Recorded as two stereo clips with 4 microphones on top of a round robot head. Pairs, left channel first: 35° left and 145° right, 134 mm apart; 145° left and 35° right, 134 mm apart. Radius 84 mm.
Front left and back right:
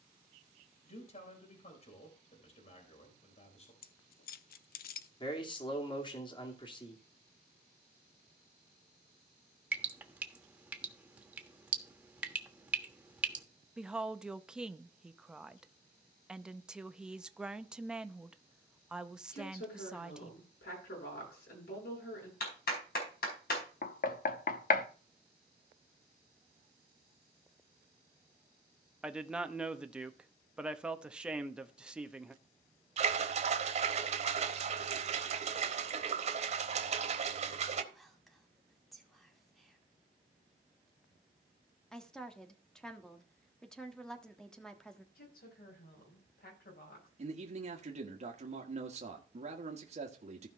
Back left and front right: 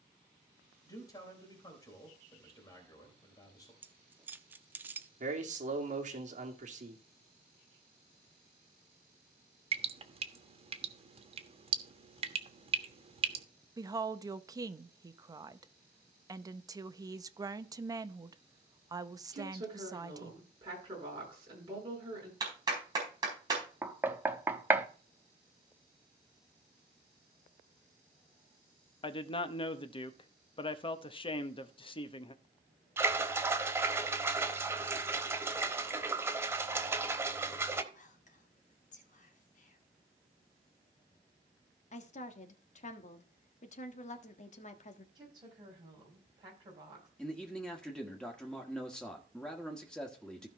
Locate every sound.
0.8 s a man speaking: 80° left, 3.5 m
3.8 s keys jangling: 40° left, 0.6 m
5.2 s a man speaking: 15° right, 2.5 m
9.7 s dripping: 65° right, 1.4 m
13.8 s a woman speaking: 65° right, 0.8 m
19.3 s a woman speaking: 20° left, 9 m
22.4 s a clap: 25° left, 4.5 m
23.8 s knocking: 40° left, 0.9 m
29.0 s a man speaking: 135° left, 1.0 m
33.0 s a splash: 110° right, 1.4 m
37.9 s whispering: 125° left, 2.5 m
41.9 s a woman speaking: 120° left, 1.4 m
45.1 s a woman speaking: 25° left, 5.5 m
47.2 s a man speaking: 135° right, 1.5 m